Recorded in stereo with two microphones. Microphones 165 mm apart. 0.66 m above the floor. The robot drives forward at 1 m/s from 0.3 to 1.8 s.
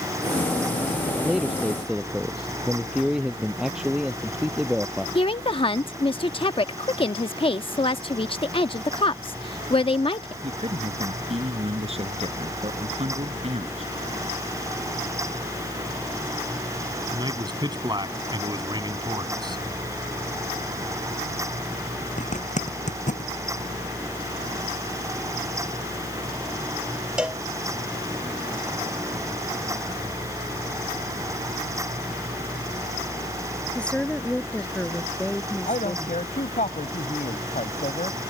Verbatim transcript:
A later stage still occurs, when the theory has been actually and completely verified. Hearing the hunt, Mister Tebrick quickened his pace so as to reach the edge of the copse, where they might... He couldn't have been any longer so different for a hundred years. The night was pitch black, and it was raining torrents. The servant looked at her with vague misgivings. I don't care. Two coppers is years, cried Silver.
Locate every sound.
1.2 s a man speaking: 5° right (ahead or behind)
5.2 s a woman speaking: 30° left (ahead or behind)
10.4 s a man speaking: 35° right (ahead or behind)
17.1 s a man speaking: 25° right (ahead or behind)
22.2 s a zipper: 45° left (ahead or behind)
27.2 s a cowbell: 5° right (ahead or behind)
33.8 s a woman speaking: 5° left (ahead or behind)
35.7 s a man speaking: 45° left (ahead or behind)